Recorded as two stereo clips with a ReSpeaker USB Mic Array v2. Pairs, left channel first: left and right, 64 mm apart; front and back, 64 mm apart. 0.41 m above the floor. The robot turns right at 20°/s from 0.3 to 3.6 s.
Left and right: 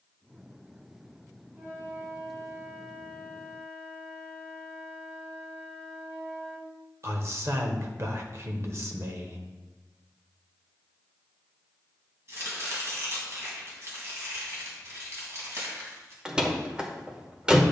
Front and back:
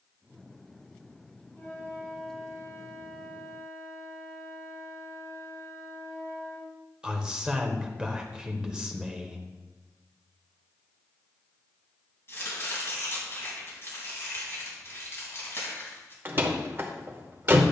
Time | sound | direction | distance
1.6 | a flute | 60° right | 3 m
7.0 | a man speaking | 105° right | 1.1 m
12.3 | chopping | 50° right | 2.5 m
16.2 | a door slam | 155° right | 0.8 m